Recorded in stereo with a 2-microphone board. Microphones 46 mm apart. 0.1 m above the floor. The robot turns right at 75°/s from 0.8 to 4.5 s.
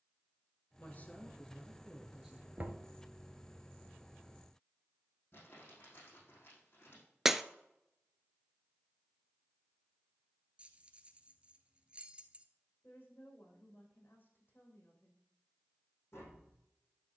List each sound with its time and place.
0.8 s a woman speaking: 90° left, 1.9 m; by 2.5 s 145° right, 1.9 m
2.6 s knocking: 35° right (ahead or behind), 1.1 m; by 2.9 s 30° right (ahead or behind), 1.1 m
5.3 s crumpling: 60° left (ahead or behind), 5.5 m
7.2 s breaking glass: 10° right (ahead or behind), 0.5 m
10.6 s keys jangling: 25° right (ahead or behind), 1.0 m
12.8 s a woman speaking: 50° left (ahead or behind), 5 m
16.1 s tapping: 75° left (ahead or behind), 5 m